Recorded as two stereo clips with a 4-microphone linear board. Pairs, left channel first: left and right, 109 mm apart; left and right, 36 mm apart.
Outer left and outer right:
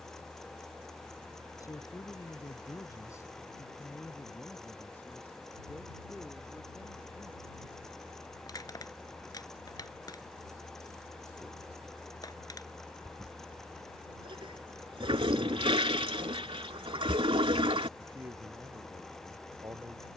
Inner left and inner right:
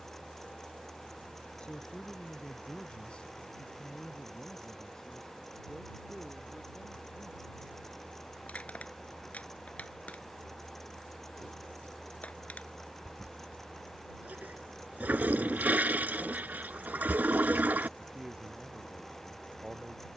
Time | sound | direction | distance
1.6 | a man speaking | 30° left (ahead or behind) | ?
8.4 | crushing | 35° left (ahead or behind) | ?
13.1 | a toilet flushing | 55° right (ahead or behind) | ?
18.0 | a man speaking | 30° right (ahead or behind) | ?